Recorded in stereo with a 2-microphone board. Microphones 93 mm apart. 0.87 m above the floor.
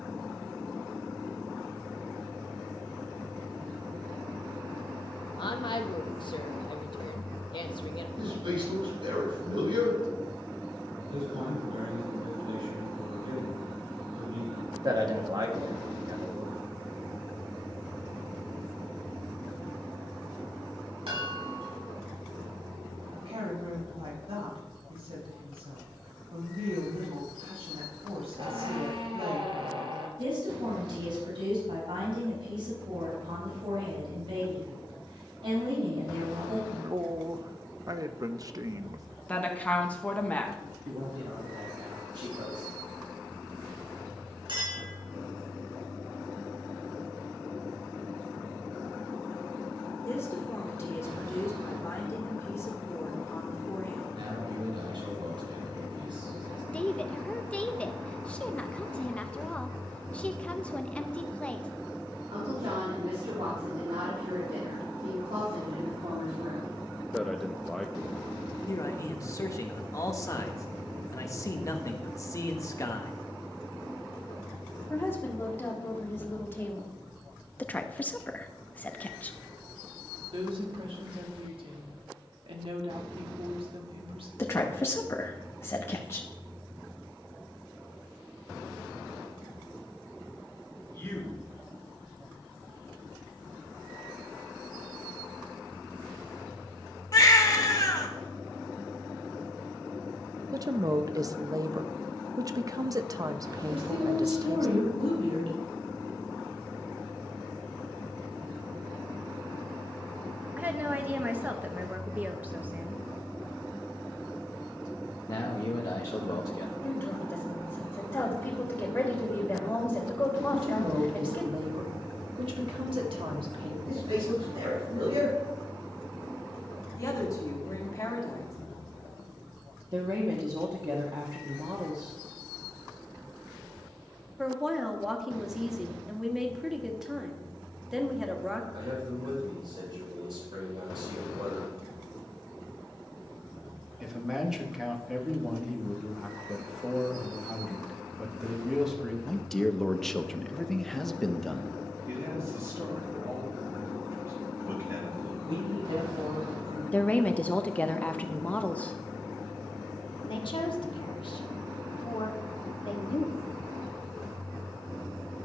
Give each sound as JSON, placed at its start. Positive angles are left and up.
{"t": 5.4, "sound": "a woman speaking", "side_deg": 55, "distance_m": 1.0}
{"t": 8.2, "sound": "a man speaking", "side_deg": -65, "distance_m": 5.5}
{"t": 11.0, "sound": "a man speaking", "side_deg": -65, "distance_m": 5.5}
{"t": 14.8, "sound": "a man speaking", "side_deg": -45, "distance_m": 1.5}
{"t": 21.1, "sound": "a chime", "side_deg": -80, "distance_m": 3.5}
{"t": 23.1, "sound": "a woman speaking", "side_deg": -85, "distance_m": 4.5}
{"t": 28.4, "sound": "a squeak", "side_deg": -65, "distance_m": 1.7}
{"t": 30.2, "sound": "a woman speaking", "side_deg": -75, "distance_m": 4.0}
{"t": 36.7, "sound": "a man speaking", "side_deg": -40, "distance_m": 0.5}
{"t": 39.3, "sound": "a woman speaking", "side_deg": 15, "distance_m": 1.0}
{"t": 40.9, "sound": "a man speaking", "side_deg": -55, "distance_m": 1.5}
{"t": 44.5, "sound": "a clink", "side_deg": -60, "distance_m": 5.0}
{"t": 50.0, "sound": "a woman speaking", "side_deg": 25, "distance_m": 3.0}
{"t": 54.1, "sound": "a man speaking", "side_deg": -60, "distance_m": 5.0}
{"t": 56.7, "sound": "a woman speaking", "side_deg": 15, "distance_m": 0.7}
{"t": 62.3, "sound": "a woman speaking", "side_deg": -70, "distance_m": 2.5}
{"t": 67.1, "sound": "a man speaking", "side_deg": 5, "distance_m": 0.5}
{"t": 68.7, "sound": "a man speaking", "side_deg": 35, "distance_m": 1.2}
{"t": 74.9, "sound": "a woman speaking", "side_deg": 25, "distance_m": 1.4}
{"t": 77.6, "sound": "a woman speaking", "side_deg": 15, "distance_m": 0.8}
{"t": 80.3, "sound": "a woman speaking", "side_deg": -70, "distance_m": 1.8}
{"t": 84.4, "sound": "a woman speaking", "side_deg": 30, "distance_m": 0.9}
{"t": 90.9, "sound": "a man speaking", "side_deg": 25, "distance_m": 2.5}
{"t": 97.1, "sound": "a baby crying", "side_deg": 40, "distance_m": 1.1}
{"t": 100.5, "sound": "a woman speaking", "side_deg": -40, "distance_m": 0.5}
{"t": 103.7, "sound": "a woman speaking", "side_deg": -85, "distance_m": 4.5}
{"t": 110.6, "sound": "a woman speaking", "side_deg": -20, "distance_m": 0.8}
{"t": 115.3, "sound": "a man speaking", "side_deg": 40, "distance_m": 1.0}
{"t": 116.8, "sound": "a woman speaking", "side_deg": 20, "distance_m": 2.5}
{"t": 120.5, "sound": "a woman speaking", "side_deg": -65, "distance_m": 1.8}
{"t": 123.8, "sound": "a man speaking", "side_deg": -85, "distance_m": 5.5}
{"t": 127.0, "sound": "a woman speaking", "side_deg": 35, "distance_m": 2.5}
{"t": 129.9, "sound": "a woman speaking", "side_deg": -40, "distance_m": 1.2}
{"t": 134.4, "sound": "a woman speaking", "side_deg": -5, "distance_m": 1.3}
{"t": 138.7, "sound": "a man speaking", "side_deg": -70, "distance_m": 4.0}
{"t": 144.0, "sound": "a man speaking", "side_deg": -5, "distance_m": 1.5}
{"t": 149.2, "sound": "a man speaking", "side_deg": 5, "distance_m": 0.6}
{"t": 152.1, "sound": "a man speaking", "side_deg": -35, "distance_m": 2.5}
{"t": 155.4, "sound": "a man speaking", "side_deg": -80, "distance_m": 5.0}
{"t": 156.9, "sound": "a woman speaking", "side_deg": 15, "distance_m": 0.6}
{"t": 160.2, "sound": "a woman speaking", "side_deg": 65, "distance_m": 1.2}